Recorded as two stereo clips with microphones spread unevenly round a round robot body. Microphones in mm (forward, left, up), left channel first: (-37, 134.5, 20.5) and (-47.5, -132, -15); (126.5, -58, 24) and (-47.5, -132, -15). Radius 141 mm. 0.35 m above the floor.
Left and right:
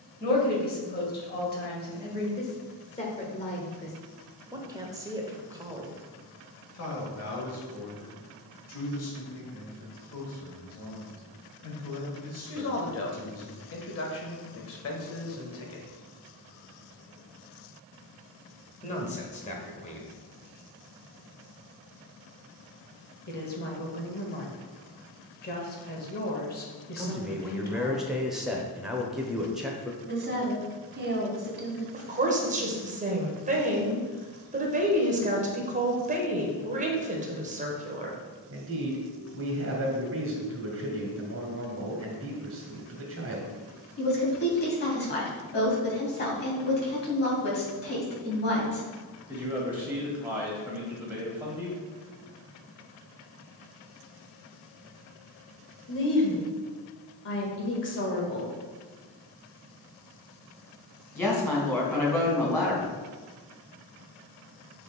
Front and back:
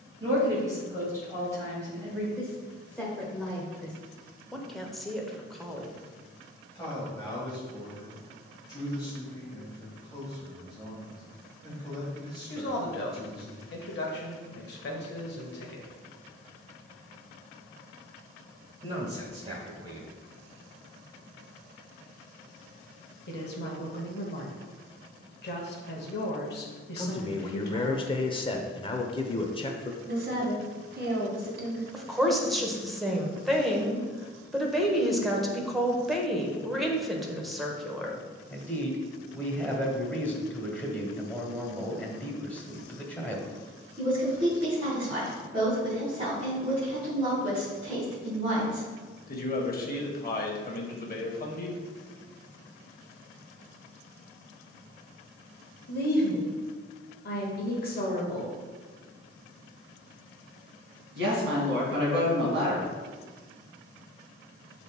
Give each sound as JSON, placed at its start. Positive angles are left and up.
{"t": 0.2, "sound": "a woman speaking", "azimuth_deg": 140, "distance_m": 2.0}
{"t": 2.4, "sound": "a woman speaking", "azimuth_deg": 130, "distance_m": 1.2}
{"t": 4.5, "sound": "a woman speaking", "azimuth_deg": -100, "distance_m": 0.9}
{"t": 6.7, "sound": "a man speaking", "azimuth_deg": 105, "distance_m": 2.0}
{"t": 12.5, "sound": "a man speaking", "azimuth_deg": 55, "distance_m": 1.2}
{"t": 18.8, "sound": "a man speaking", "azimuth_deg": 150, "distance_m": 1.3}
{"t": 23.3, "sound": "a woman speaking", "azimuth_deg": 35, "distance_m": 1.3}
{"t": 27.0, "sound": "a man speaking", "azimuth_deg": -25, "distance_m": 0.8}
{"t": 30.0, "sound": "a woman speaking", "azimuth_deg": -140, "distance_m": 2.0}
{"t": 31.9, "sound": "a woman speaking", "azimuth_deg": -85, "distance_m": 1.2}
{"t": 38.5, "sound": "a man speaking", "azimuth_deg": -65, "distance_m": 1.7}
{"t": 44.0, "sound": "a woman speaking", "azimuth_deg": 140, "distance_m": 3.0}
{"t": 49.3, "sound": "a man speaking", "azimuth_deg": -15, "distance_m": 1.4}
{"t": 55.9, "sound": "a woman speaking", "azimuth_deg": 55, "distance_m": 1.6}
{"t": 61.1, "sound": "a woman speaking", "azimuth_deg": 170, "distance_m": 2.5}